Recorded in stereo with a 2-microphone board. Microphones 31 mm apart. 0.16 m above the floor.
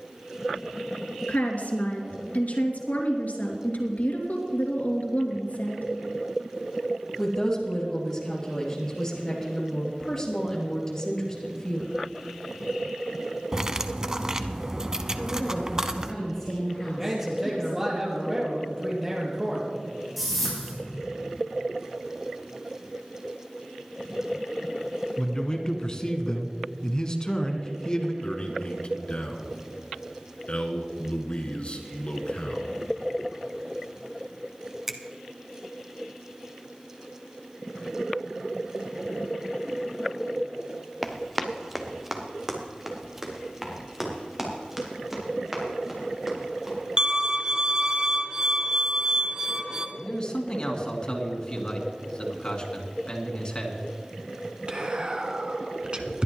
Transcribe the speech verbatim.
Crab smiled, and transforming herself into a beautiful little old woman, said, with those political miscalculations was connected a more personal and more disinterested feeling. Nancy taking her light out of the railroad between there and Corinth. When De Winter perceived them, in his turn, he had been thirty-eight down. L. Louise Locale. There's something else I'll tell you if you like, said Lukashka, bending his head. Dare to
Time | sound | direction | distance
1.3 | a woman speaking | 60° left (ahead or behind) | 3 m
7.2 | a woman speaking | 25° left (ahead or behind) | 3.5 m
13.5 | cutlery clinking | 20° right (ahead or behind) | 0.7 m
15.2 | a woman speaking | 15° left (ahead or behind) | 2.5 m
16.9 | a man speaking | 10° right (ahead or behind) | 4 m
20.2 | a whoosh | 5° left (ahead or behind) | 5.5 m
25.2 | a man speaking | 30° left (ahead or behind) | 1.3 m
28.2 | a man speaking | 40° left (ahead or behind) | 1.9 m
34.9 | a finger snap | 10° right (ahead or behind) | 1.0 m
41.0 | running footsteps | 5° left (ahead or behind) | 1.1 m
47.0 | a violin | 30° right (ahead or behind) | 0.9 m
50.0 | a man speaking | 30° left (ahead or behind) | 2 m
54.7 | whispering | 30° right (ahead or behind) | 1.3 m